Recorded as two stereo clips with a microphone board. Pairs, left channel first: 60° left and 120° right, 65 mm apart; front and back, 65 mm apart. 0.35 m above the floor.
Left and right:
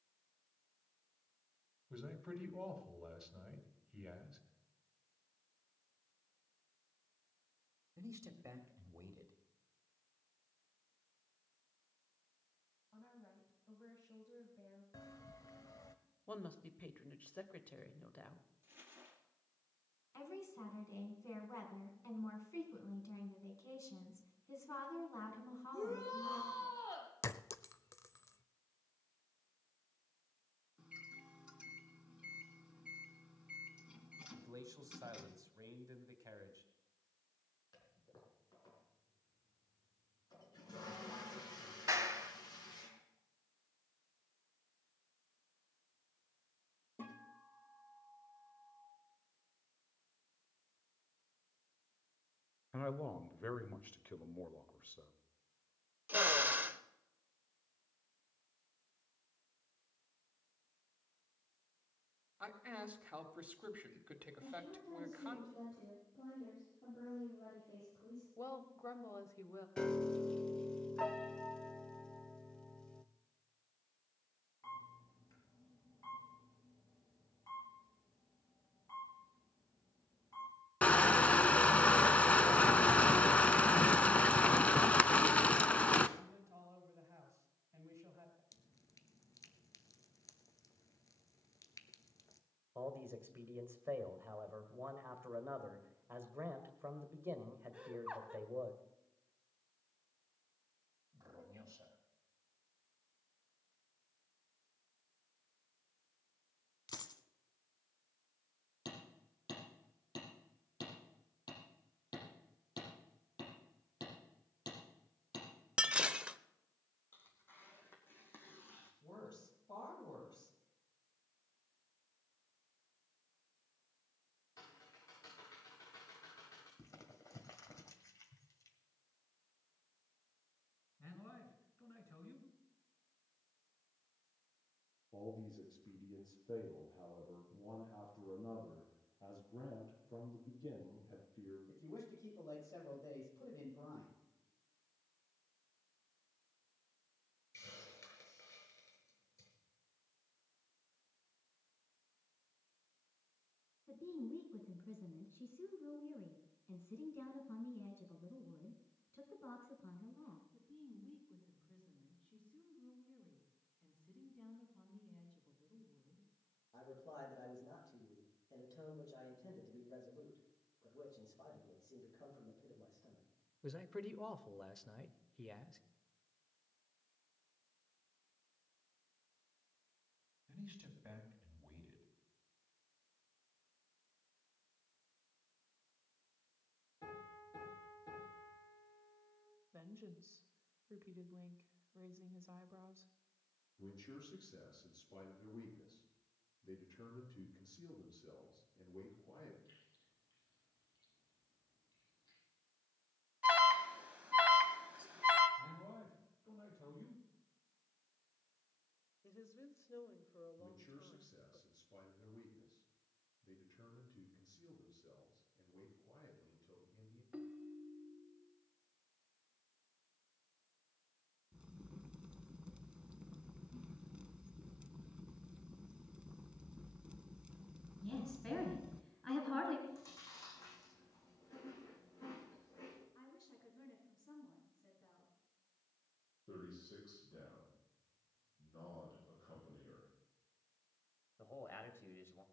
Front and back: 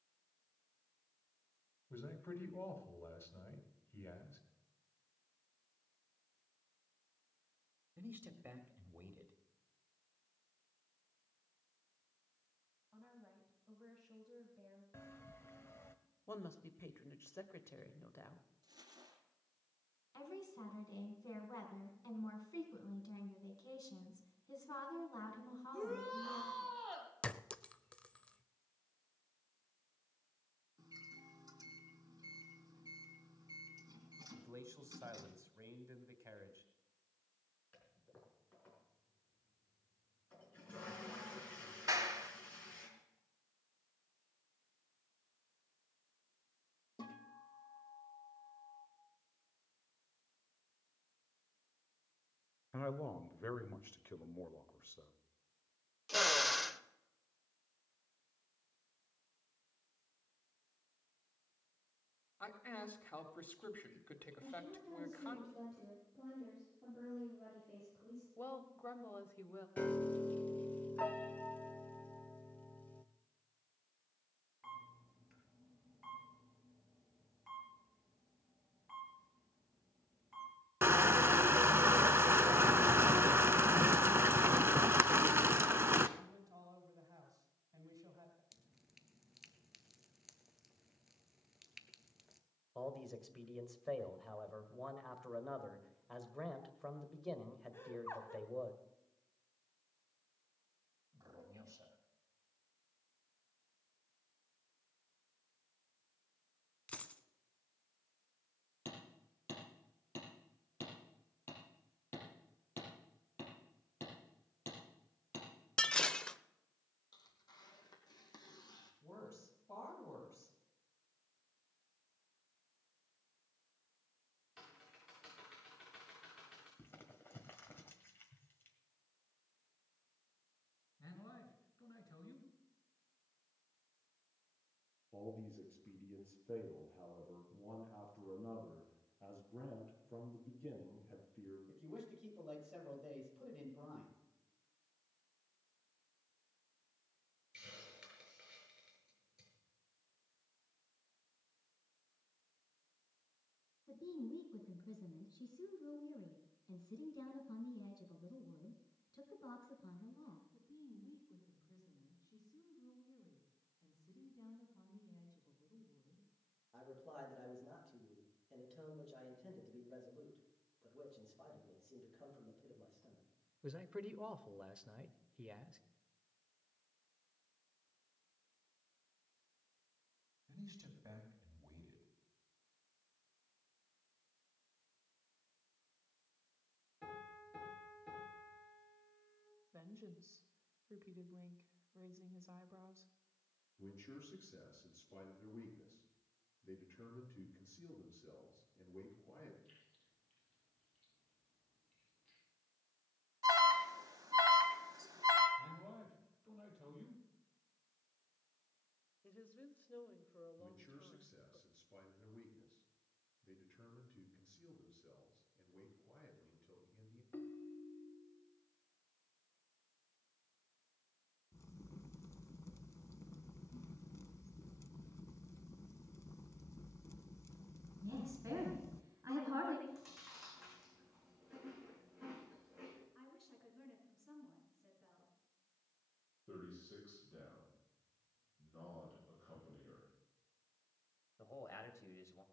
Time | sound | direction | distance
1.9 | a man speaking | 40° right | 2.5 m
8.0 | a man speaking | 130° right | 1.6 m
12.9 | a woman speaking | 95° left | 2.5 m
14.9 | a bell | 45° left | 0.8 m
16.3 | a woman speaking | 5° left | 1.0 m
18.6 | crumpling | straight behind | 2.5 m
20.1 | a woman speaking | 20° left | 3.5 m
25.7 | a shout | 80° left | 2 m
27.2 | a clink | 65° left | 0.5 m
30.8 | a microwave | 165° left | 2.5 m
34.3 | a man speaking | 140° right | 1.7 m
37.7 | a toilet flushing | 65° left | 4.5 m
41.9 | a clap | 155° right | 1.8 m
47.0 | a guitar | straight ahead | 3 m
52.7 | a man speaking | 15° left | 0.9 m
56.1 | a drill | 90° right | 0.6 m
62.4 | a man speaking | 55° right | 1.6 m
64.4 | a woman speaking | 85° left | 10 m
68.4 | a woman speaking | 40° left | 1.7 m
69.8 | a piano | straight ahead | 0.8 m
74.6 | a camera shutter | 95° left | 4.5 m
80.8 | crushing | 130° left | 0.6 m
86.2 | a man speaking | 170° right | 3 m
88.5 | dripping | 95° left | 0.9 m
92.8 | a man speaking | 85° right | 1.7 m
97.7 | laughter | 50° right | 2.0 m
101.1 | a man speaking | 160° right | 1.9 m
106.9 | a dropped coin | 70° left | 0.7 m
108.8 | hammering | 55° left | 5 m
115.8 | dishes clattering | 60° right | 0.5 m
117.1 | tearing paper | straight ahead | 2.5 m
119.0 | a woman speaking | 55° left | 8 m
124.6 | typing on a keyboard | 90° left | 7.5 m
126.8 | crumpling | 45° left | 1.6 m
131.0 | a man speaking | 10° left | 4 m
135.1 | a man speaking | 70° left | 6.5 m
141.7 | a man speaking | 95° left | 8 m
147.5 | a hiss | 100° left | 6 m
153.9 | a woman speaking | 5° left | 3.5 m
160.5 | a woman speaking | 15° right | 3.5 m
166.7 | a man speaking | 85° left | 8 m
173.6 | a man speaking | 135° left | 0.8 m
180.5 | a man speaking | 175° left | 3 m
187.0 | a piano | 80° left | 6 m
189.7 | a woman speaking | 155° right | 1.3 m
193.8 | a man speaking | 55° left | 7 m
199.7 | keys jangling | 80° left | 7.5 m
203.4 | an alarm | 175° left | 1.9 m
205.6 | a man speaking | 95° left | 8 m
209.2 | a woman speaking | 50° left | 1.5 m
210.6 | a man speaking | 75° left | 6.5 m
217.3 | a ringtone | 50° right | 0.5 m
221.5 | a crack | 45° right | 0.7 m
228.0 | a woman speaking | 140° left | 3 m
229.9 | chewing | 95° left | 6 m
233.2 | a woman speaking | 90° left | 4.5 m
236.5 | a man speaking | 70° left | 9.5 m
241.4 | a man speaking | 20° left | 1.7 m